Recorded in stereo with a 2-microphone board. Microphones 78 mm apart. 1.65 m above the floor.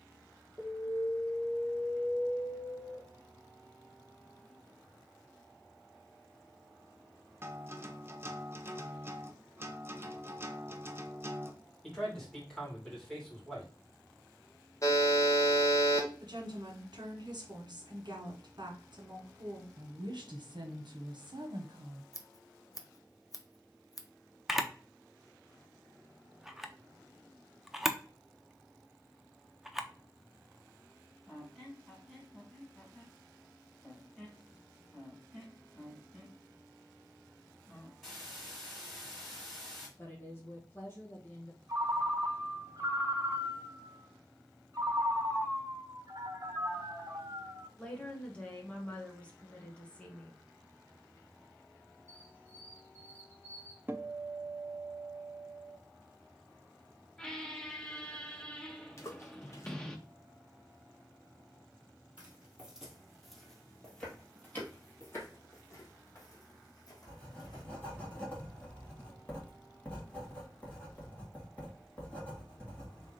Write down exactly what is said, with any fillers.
He tried to speak calmly, but his face was white. The gentleman turned his horse and galloped back to Montport. I wish to send him to a southern car. But it is with pleasure that the end of Later in the day, my mother was permitted to see me.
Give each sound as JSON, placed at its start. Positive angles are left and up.
{"t": 0.6, "sound": "an alarm", "side_deg": 25, "distance_m": 1.8}
{"t": 7.4, "sound": "a guitar", "side_deg": -30, "distance_m": 0.5}
{"t": 11.8, "sound": "a man speaking", "side_deg": 5, "distance_m": 2.5}
{"t": 14.8, "sound": "a buzzer", "side_deg": 40, "distance_m": 1.2}
{"t": 16.2, "sound": "a woman speaking", "side_deg": -65, "distance_m": 1.9}
{"t": 19.8, "sound": "a woman speaking", "side_deg": -70, "distance_m": 1.1}
{"t": 22.1, "sound": "scissors", "side_deg": 50, "distance_m": 0.6}
{"t": 24.5, "sound": "a camera shutter", "side_deg": -5, "distance_m": 0.5}
{"t": 31.3, "sound": "a squeak", "side_deg": -5, "distance_m": 3.0}
{"t": 38.0, "sound": "a hiss", "side_deg": 0, "distance_m": 2.5}
{"t": 40.0, "sound": "a woman speaking", "side_deg": 30, "distance_m": 1.3}
{"t": 41.7, "sound": "a ringtone", "side_deg": -50, "distance_m": 1.1}
{"t": 47.8, "sound": "a woman speaking", "side_deg": 15, "distance_m": 1.5}
{"t": 52.1, "sound": "a squeak", "side_deg": 20, "distance_m": 1.6}
{"t": 53.9, "sound": "a guitar", "side_deg": -25, "distance_m": 0.6}
{"t": 57.2, "sound": "a squeak", "side_deg": 10, "distance_m": 0.7}
{"t": 59.0, "sound": "a splash", "side_deg": 35, "distance_m": 1.3}
{"t": 62.2, "sound": "footsteps", "side_deg": -20, "distance_m": 1.8}
{"t": 67.1, "sound": "writing", "side_deg": 15, "distance_m": 2.0}